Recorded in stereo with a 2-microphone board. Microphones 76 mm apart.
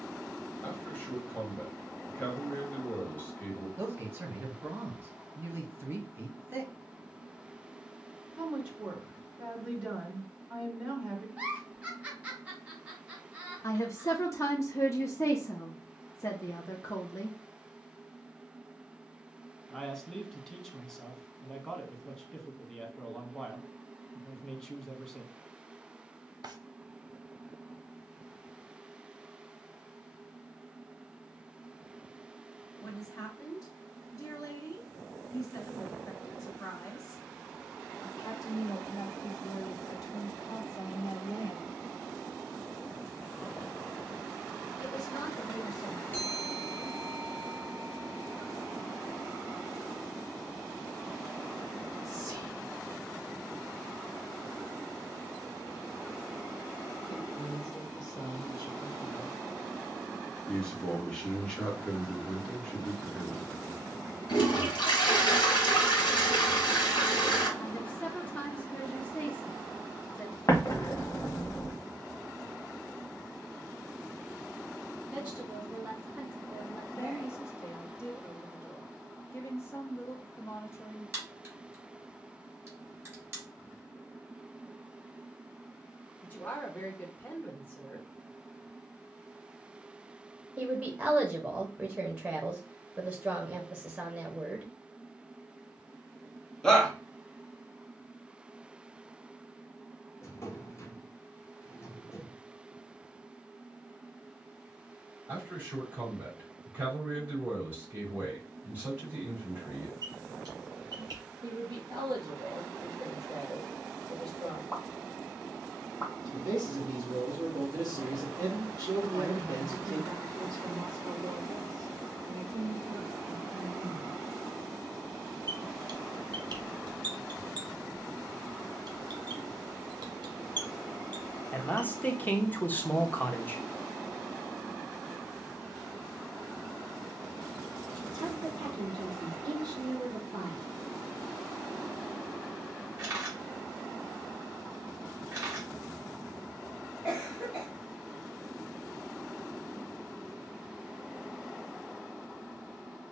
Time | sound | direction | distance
0.6 | a man speaking | 25° left (ahead or behind) | 1.3 m
3.8 | a man speaking | 30° right (ahead or behind) | 0.8 m
8.4 | a woman speaking | 15° right (ahead or behind) | 1.5 m
11.4 | a giggle | 15° right (ahead or behind) | 0.9 m
13.6 | a woman speaking | 40° left (ahead or behind) | 0.5 m
19.7 | a man speaking | 5° left (ahead or behind) | 0.9 m
26.4 | a drawer | 65° right (ahead or behind) | 0.6 m
32.8 | a woman speaking | 50° left (ahead or behind) | 1.6 m
38.0 | a woman speaking | 55° left (ahead or behind) | 1.4 m
44.8 | a woman speaking | 60° left (ahead or behind) | 1.6 m
46.1 | a bell | 25° left (ahead or behind) | 0.9 m
52.0 | whispering | 55° right (ahead or behind) | 3 m
57.0 | a woman speaking | 50° left (ahead or behind) | 1.2 m
60.5 | a man speaking | 10° left (ahead or behind) | 1.1 m
64.3 | a toilet flushing | 90° left | 1.5 m
67.6 | a woman speaking | 20° left (ahead or behind) | 0.6 m
70.5 | an explosion | 45° left (ahead or behind) | 0.8 m
75.1 | a woman speaking | 20° right (ahead or behind) | 1.4 m
76.9 | a woman speaking | 35° left (ahead or behind) | 0.9 m
81.1 | a crack | 30° right (ahead or behind) | 1.9 m
86.2 | a woman speaking | 20° left (ahead or behind) | 0.7 m
90.6 | a woman speaking | 15° right (ahead or behind) | 0.7 m
96.6 | a shout | 10° left (ahead or behind) | 1.3 m
100.2 | a drawer | 40° left (ahead or behind) | 0.8 m
105.3 | a man speaking | 30° right (ahead or behind) | 2.5 m
110.0 | a squeak | 55° right (ahead or behind) | 2 m
111.4 | a woman speaking | 60° right (ahead or behind) | 2.5 m
114.7 | a pop | 15° left (ahead or behind) | 0.9 m
116.2 | a man speaking | 55° right (ahead or behind) | 2.5 m
119.0 | a woman speaking | 50° right (ahead or behind) | 0.8 m
125.5 | a squeak | 70° right (ahead or behind) | 0.9 m
131.5 | a man speaking | 25° left (ahead or behind) | 0.6 m
137.9 | a woman speaking | 65° right (ahead or behind) | 2 m
143.0 | a camera shutter | 40° right (ahead or behind) | 2 m
147.0 | a cough | 25° right (ahead or behind) | 1.6 m